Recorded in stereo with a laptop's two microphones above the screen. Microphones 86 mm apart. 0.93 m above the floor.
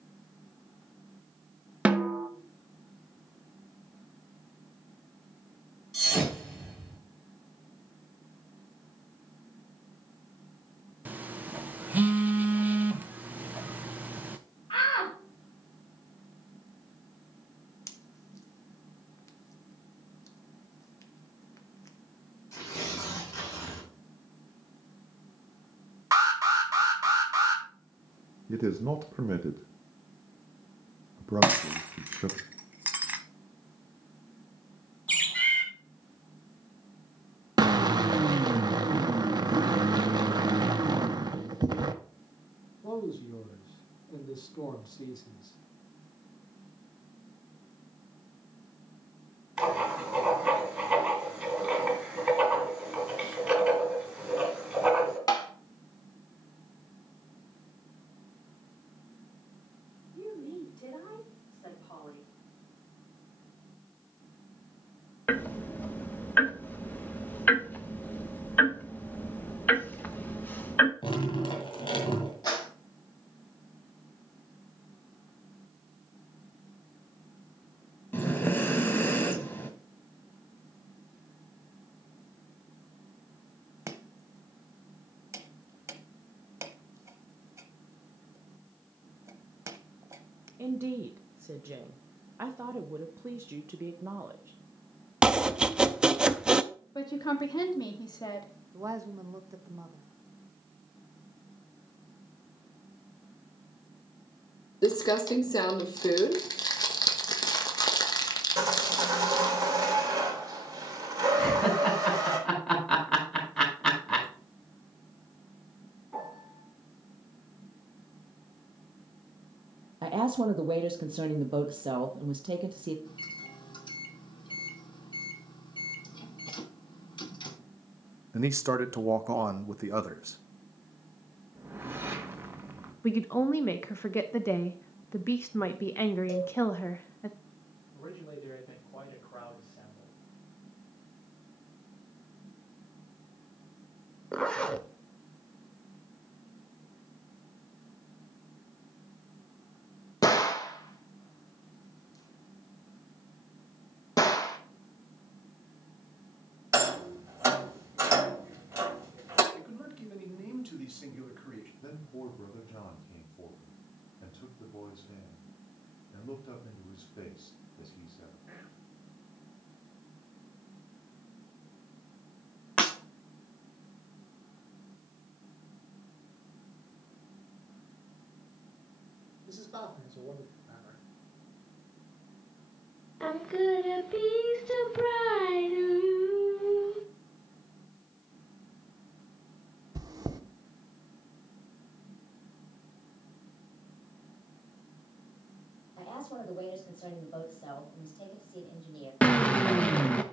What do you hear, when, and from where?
1.9 s a snare drum: 15° right (ahead or behind), 0.9 m
5.9 s a thud: 5° left (ahead or behind), 3 m
11.1 s a phone buzzing: 20° right (ahead or behind), 0.8 m
14.7 s a shout: 75° left (ahead or behind), 1.4 m
17.9 s a pop: 35° left (ahead or behind), 1.1 m
22.5 s tearing paper: 40° left (ahead or behind), 3 m
26.1 s an alarm: 40° right (ahead or behind), 1.7 m
28.5 s a man speaking: 35° right (ahead or behind), 0.6 m
31.4 s breaking glass: 20° right (ahead or behind), 0.9 m
35.1 s a bird: 15° left (ahead or behind), 1.2 m
37.6 s a drill: 50° right (ahead or behind), 0.7 m
42.8 s a man speaking: 55° left (ahead or behind), 1.9 m
49.6 s writing: 10° right (ahead or behind), 1.8 m
55.3 s tapping: 45° left (ahead or behind), 2.0 m
60.1 s a woman speaking: 60° left (ahead or behind), 5 m
65.3 s ticking: 20° left (ahead or behind), 0.6 m
71.0 s dripping: 75° left (ahead or behind), 2 m
72.4 s a clap: 50° left (ahead or behind), 5 m
78.1 s breathing: 25° left (ahead or behind), 1.4 m
83.9 s chopping: 35° right (ahead or behind), 0.9 m
90.6 s a woman speaking: 30° right (ahead or behind), 0.6 m
95.2 s chopping: 10° right (ahead or behind), 0.5 m
97.0 s a woman speaking: 50° left (ahead or behind), 1.7 m
98.7 s a woman speaking: 40° right (ahead or behind), 1.1 m
104.8 s crumpling: 50° left (ahead or behind), 1.1 m
108.6 s sawing: 45° right (ahead or behind), 3 m
111.4 s laughter: 5° left (ahead or behind), 4.5 m
116.1 s a piano: centre (ahead or behind), 2.5 m
120.0 s a woman speaking: 70° right (ahead or behind), 0.7 m
123.0 s a microwave: 65° left (ahead or behind), 1.1 m
128.3 s a man speaking: 35° right (ahead or behind), 0.5 m
131.6 s a whoosh: 25° right (ahead or behind), 0.8 m
133.0 s a woman speaking: 30° left (ahead or behind), 0.7 m
136.3 s a cowbell: 40° left (ahead or behind), 1.4 m
137.9 s a man speaking: 65° left (ahead or behind), 5 m
144.3 s a zipper: 10° left (ahead or behind), 0.6 m
150.2 s a gunshot: 45° left (ahead or behind), 0.8 m
156.7 s a rattle: 35° right (ahead or behind), 2.0 m
159.5 s a man speaking: 5° right (ahead or behind), 2 m
161.8 s a man speaking: 65° left (ahead or behind), 2.0 m
168.5 s whispering: 20° right (ahead or behind), 0.9 m
172.8 s breaking glass: 10° left (ahead or behind), 3.5 m
179.4 s a man speaking: 50° right (ahead or behind), 3.5 m
183.2 s singing: 10° left (ahead or behind), 0.8 m
189.9 s chewing: 45° right (ahead or behind), 0.8 m
196.0 s a woman speaking: 70° left (ahead or behind), 4.5 m
199.2 s a drill: 15° left (ahead or behind), 0.8 m